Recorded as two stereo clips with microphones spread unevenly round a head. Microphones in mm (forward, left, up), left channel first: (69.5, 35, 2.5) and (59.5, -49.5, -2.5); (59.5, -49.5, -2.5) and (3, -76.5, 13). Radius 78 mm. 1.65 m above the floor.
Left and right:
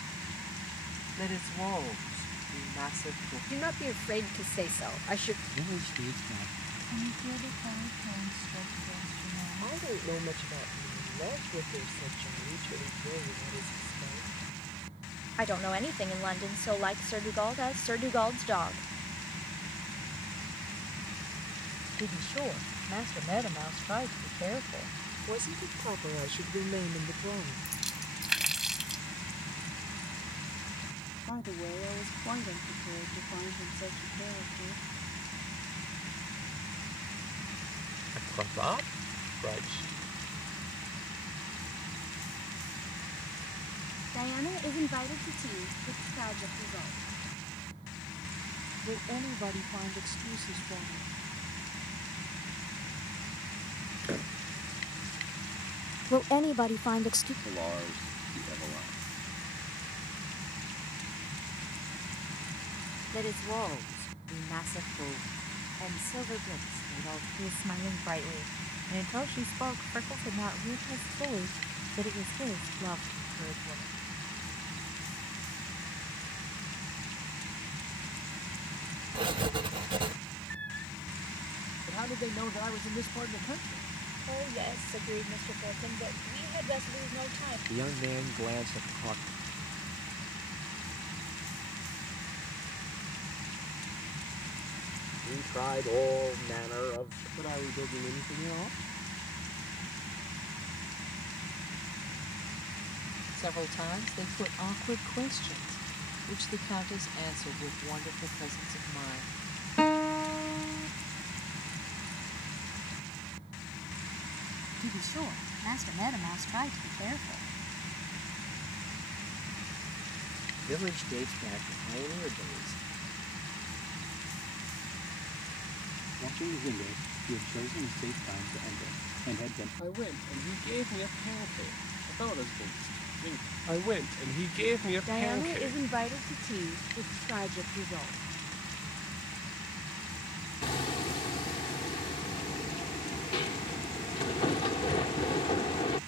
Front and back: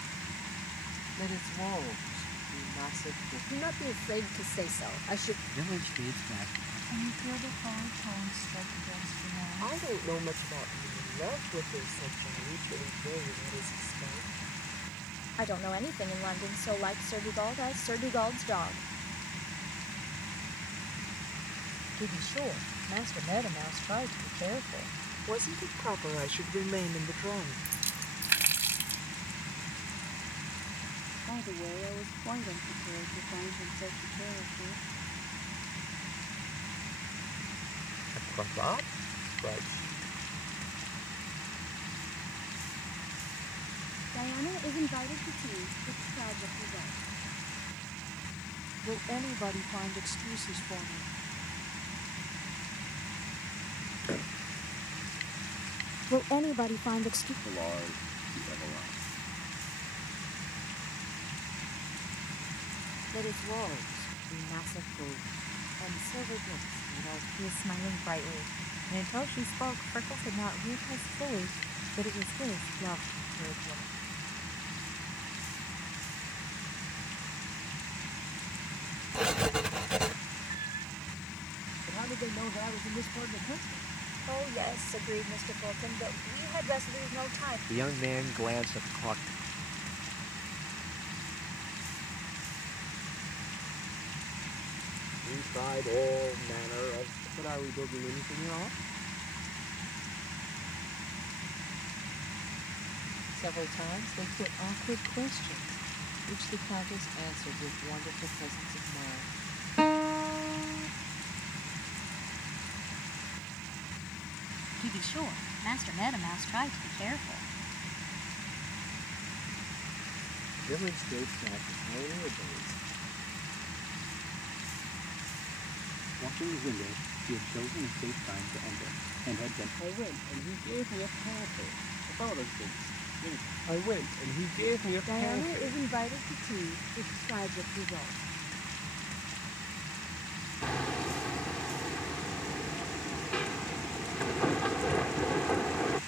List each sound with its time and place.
1.2 s a woman speaking: 20° left
3.5 s a woman speaking: 10° left
5.4 s a man speaking: 95° right
6.9 s a woman speaking: 125° right
9.6 s a woman speaking: 125° right
15.4 s a woman speaking: 5° left
22.0 s a woman speaking: straight behind
25.3 s a woman speaking: 90° right
27.6 s a splash: 175° left
31.3 s a woman speaking: 70° left
38.1 s a man speaking: 20° right
44.1 s a woman speaking: 50° left
48.9 s a woman speaking: 70° right
54.0 s a door slam: 30° right
56.1 s a woman speaking: 40° left
57.4 s a man speaking: 20° right
63.1 s a woman speaking: 20° left
67.4 s a woman speaking: 30° right
79.2 s writing: 80° right
80.5 s a squeak: 165° left
81.9 s a man speaking: 55° left
84.3 s a woman speaking: 125° right
87.7 s a man speaking: 80° right
95.3 s a man speaking: 25° left
97.4 s a man speaking: 100° left
103.4 s a woman speaking: 55° left
109.8 s a guitar: 150° left
114.8 s a woman speaking: 50° right
120.6 s a man speaking: 5° right
126.2 s a man speaking: 130° left
129.8 s a man speaking: 80° left
133.7 s a man speaking: 5° right
135.1 s a woman speaking: 10° right
140.6 s hammering: 110° left